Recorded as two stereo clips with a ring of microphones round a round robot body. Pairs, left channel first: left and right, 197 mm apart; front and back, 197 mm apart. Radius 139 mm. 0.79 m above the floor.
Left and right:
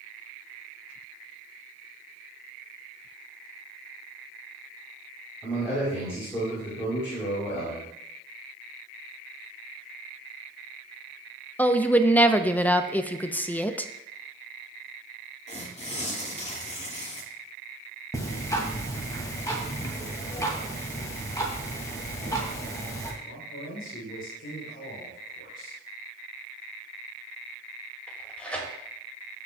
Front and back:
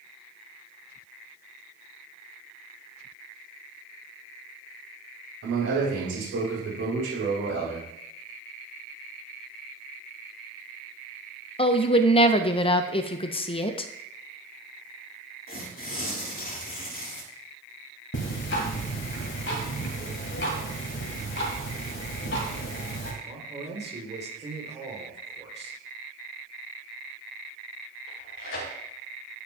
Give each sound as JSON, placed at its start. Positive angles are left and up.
{"t": 5.4, "sound": "a man speaking", "azimuth_deg": 165, "distance_m": 4.0}
{"t": 11.6, "sound": "a woman speaking", "azimuth_deg": 20, "distance_m": 0.6}
{"t": 15.5, "sound": "tearing paper", "azimuth_deg": 35, "distance_m": 1.9}
{"t": 18.1, "sound": "ticking", "azimuth_deg": 15, "distance_m": 2.5}
{"t": 23.2, "sound": "a man speaking", "azimuth_deg": 125, "distance_m": 3.0}
{"t": 28.1, "sound": "tearing paper", "azimuth_deg": 5, "distance_m": 2.5}